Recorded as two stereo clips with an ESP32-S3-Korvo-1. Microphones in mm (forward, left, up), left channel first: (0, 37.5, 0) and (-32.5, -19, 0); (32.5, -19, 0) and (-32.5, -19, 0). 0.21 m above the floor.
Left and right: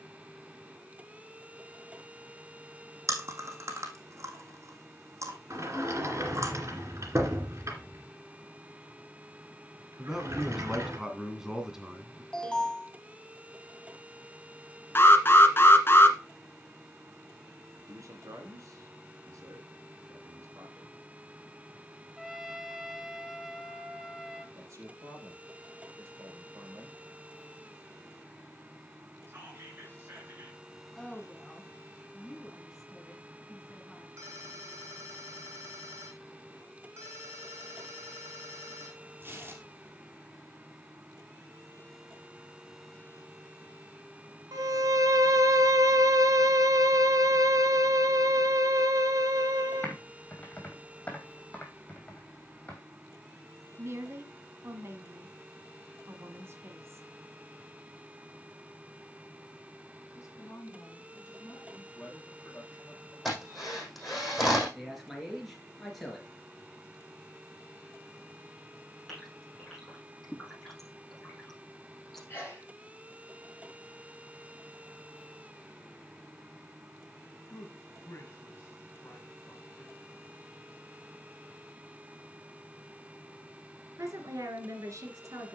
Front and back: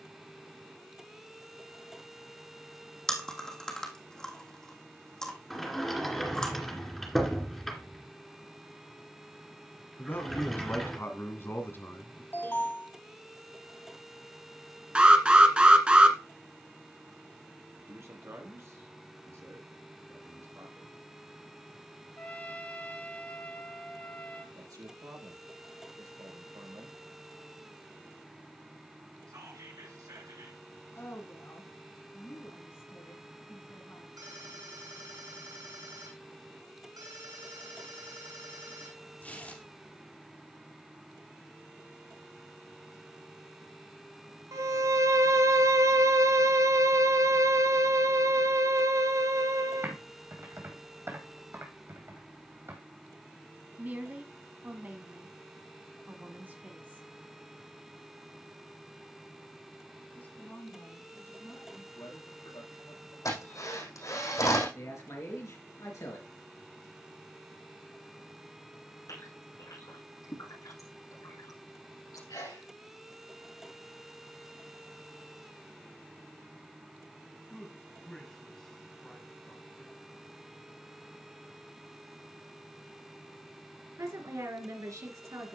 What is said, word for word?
They're not really like hot rooms all the time. Do sometimes. He said, rubbing his pocket. What's your problem? Chris told him firmly. Oh, well. You understood, he said mildly. Merely or mainly a woman's face. What is the production of the They ask my age, I tell it. Good gracious, cried the doctor. Presently I remember Sheik's telegram.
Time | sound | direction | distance
3.1 | chewing | 80° right | 2 m
5.5 | a sliding door | 85° right | 2.5 m
10.0 | a man speaking | 40° right | 1.9 m
12.3 | an alarm | 5° right | 1.5 m
14.9 | an alarm | 110° left | 1.4 m
17.8 | a man speaking | 140° right | 2.5 m
22.2 | a trumpet | 40° right | 1.2 m
24.6 | a man speaking | 165° right | 5 m
29.3 | whispering | 175° right | 3 m
30.9 | a woman speaking | 30° right | 1.7 m
34.2 | a ringtone | 165° right | 5.5 m
39.2 | tearing paper | 65° right | 2.5 m
44.5 | a violin | 145° right | 0.6 m
49.8 | typing on a keyboard | 130° left | 2.5 m
53.8 | a woman speaking | 130° right | 1.6 m
60.1 | a woman speaking | 40° left | 2.5 m
61.9 | a man speaking | 15° right | 6.5 m
63.2 | a drill | 30° right | 5 m
64.8 | a man speaking | 30° right | 3.5 m
69.1 | a gasp | 25° right | 7.5 m
72.3 | a sneeze | straight ahead | 5.5 m
77.5 | a man speaking | 75° left | 1.8 m
84.0 | a woman speaking | 150° right | 2.5 m